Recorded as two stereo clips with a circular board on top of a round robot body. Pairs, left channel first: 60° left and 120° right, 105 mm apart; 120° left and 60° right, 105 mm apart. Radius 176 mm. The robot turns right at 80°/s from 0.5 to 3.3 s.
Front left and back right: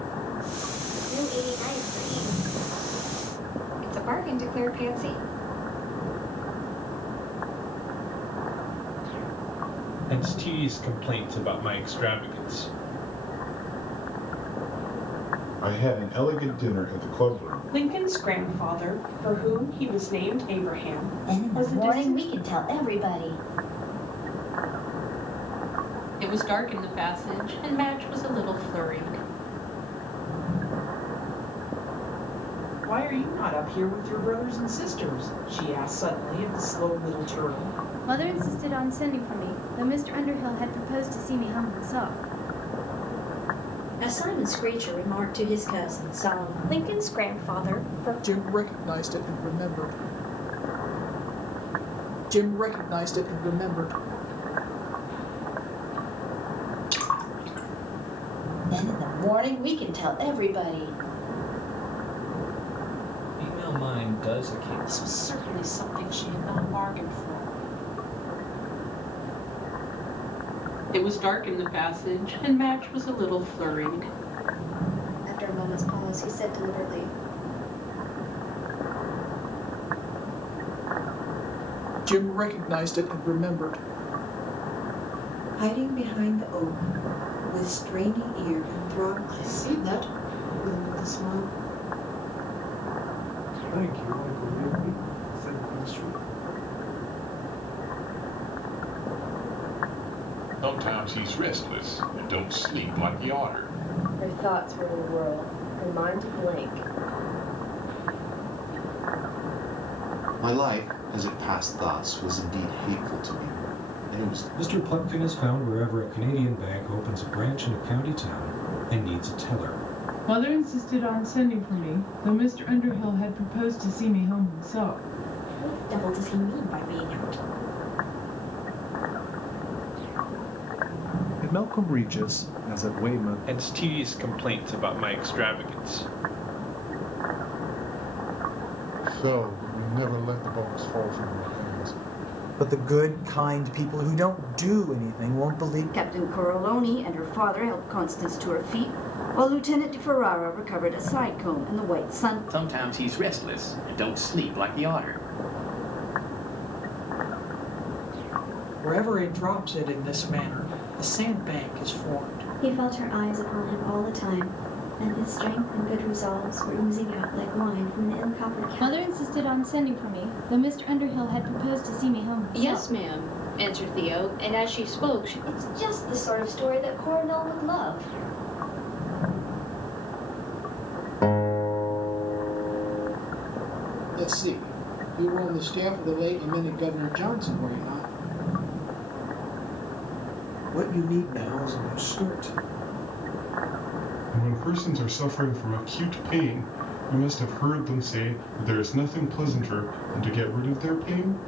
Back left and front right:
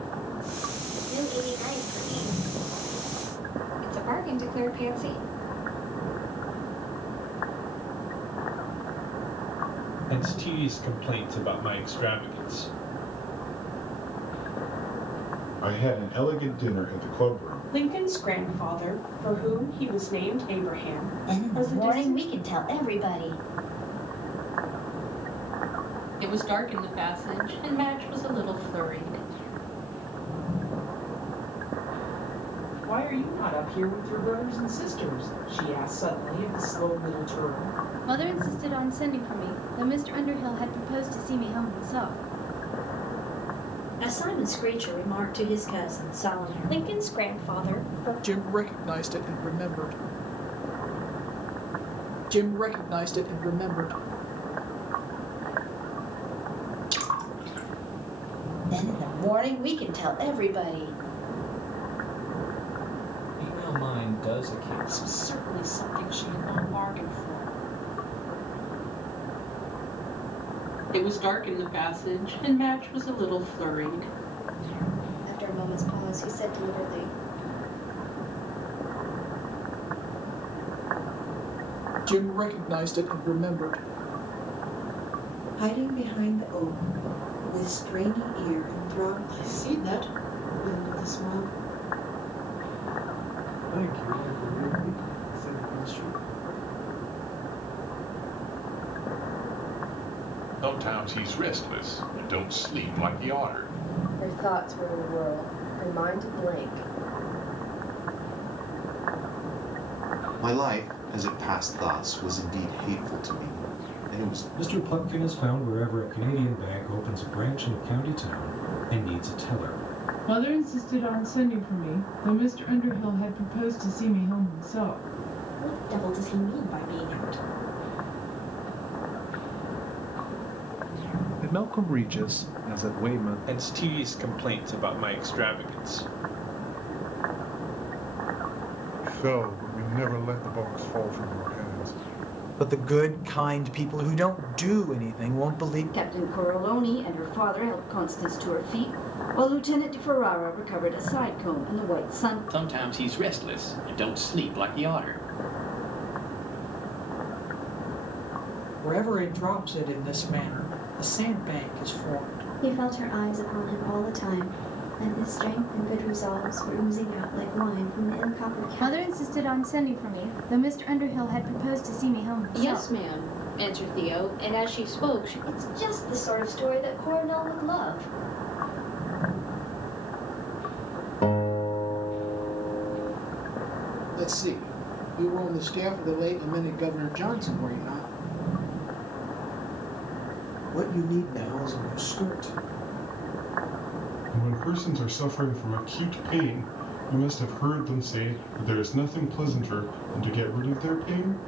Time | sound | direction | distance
1.1 | a woman speaking | 65° right | 2.5 m
3.8 | a woman speaking | 40° right | 1.8 m
10.1 | a man speaking | 95° left | 3 m
15.6 | a man speaking | 95° left | 3 m
17.7 | a woman speaking | 105° left | 3 m
21.3 | a woman speaking | 100° left | 4 m
26.2 | a woman speaking | 35° right | 1.8 m
32.9 | a woman speaking | 95° left | 2.5 m
38.1 | a woman speaking | 65° right | 1.1 m
44.0 | a woman speaking | 120° left | 3 m
46.7 | a woman speaking | 120° left | 1.2 m
48.2 | a woman speaking | 35° left | 0.9 m
52.3 | a woman speaking | 75° right | 1.0 m
56.9 | a splash | 15° right | 1.4 m
58.7 | a woman speaking | 85° right | 1.5 m
63.4 | a man speaking | 90° left | 4 m
64.9 | a woman speaking | 115° left | 2 m
70.9 | a woman speaking | 110° left | 3 m
75.3 | a woman speaking | 110° left | 3 m
82.1 | a woman speaking | 35° right | 1.2 m
85.6 | a woman speaking | 110° left | 3.5 m
89.3 | a woman speaking | 120° left | 2 m
93.7 | a man speaking | 105° left | 4 m
100.6 | a man speaking | 90° right | 1.3 m
104.2 | a woman speaking | 80° left | 2 m
110.4 | a man speaking | 95° right | 1.5 m
114.6 | a man speaking | 95° left | 4 m
120.3 | a woman speaking | 100° left | 4 m
125.6 | a woman speaking | 100° left | 3 m
131.4 | a man speaking | 5° left | 0.7 m
133.5 | a man speaking | 45° right | 1.0 m
139.0 | a man speaking | 125° right | 0.8 m
142.6 | a man speaking | 150° right | 0.8 m
145.9 | a woman speaking | 125° left | 1.9 m
152.5 | a man speaking | 60° right | 1.2 m
158.8 | a man speaking | 95° left | 2 m
162.6 | a woman speaking | 75° left | 2 m
168.8 | a woman speaking | 110° right | 1.1 m
172.5 | a woman speaking | 90° left | 2.5 m
175.5 | a woman speaking | 105° left | 3 m
181.2 | a guitar | 120° left | 1.0 m
184.2 | a man speaking | 100° right | 1.4 m
190.7 | a man speaking | 110° left | 1.2 m
194.3 | a man speaking | 95° left | 4 m